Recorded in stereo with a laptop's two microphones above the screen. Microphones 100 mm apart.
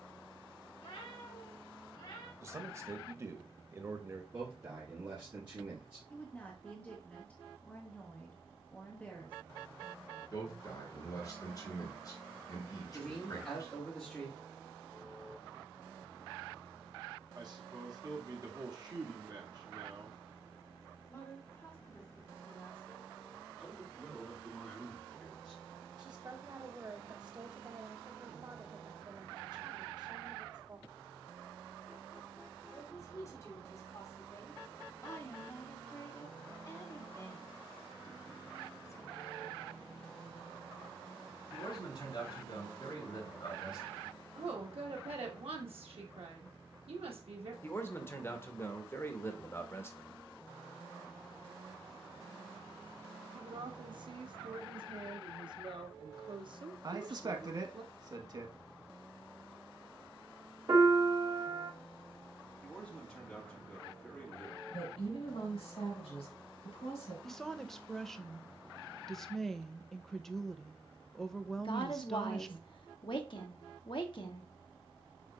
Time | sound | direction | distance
0.8 | a cat meowing | 75° left (ahead or behind) | 1.5 m
2.4 | a man speaking | 30° right (ahead or behind) | 0.8 m
4.3 | a man speaking | 50° right (ahead or behind) | 1.8 m
6.1 | a woman speaking | 15° left (ahead or behind) | 0.7 m
10.3 | a man speaking | 40° left (ahead or behind) | 3 m
12.9 | a man speaking | centre (ahead or behind) | 2 m
17.4 | a man speaking | 40° right (ahead or behind) | 1.1 m
21.1 | a woman speaking | 20° left (ahead or behind) | 2.5 m
23.6 | a man speaking | 5° right (ahead or behind) | 2 m
26.0 | a woman speaking | 45° right (ahead or behind) | 1.1 m
32.7 | a woman speaking | 30° left (ahead or behind) | 3 m
35.0 | a woman speaking | 30° left (ahead or behind) | 0.8 m
41.5 | a man speaking | 40° left (ahead or behind) | 3.5 m
44.4 | a woman speaking | 75° right (ahead or behind) | 1.3 m
47.6 | a man speaking | 25° left (ahead or behind) | 0.7 m
53.3 | a woman speaking | 55° right (ahead or behind) | 0.5 m
56.8 | a man speaking | 45° right (ahead or behind) | 1.0 m
60.7 | a piano | 40° right (ahead or behind) | 1.1 m
62.6 | a man speaking | 10° left (ahead or behind) | 1.5 m
64.7 | a woman speaking | 75° left (ahead or behind) | 3.5 m
67.2 | a woman speaking | 5° left (ahead or behind) | 0.5 m
71.6 | a woman speaking | 55° left (ahead or behind) | 0.6 m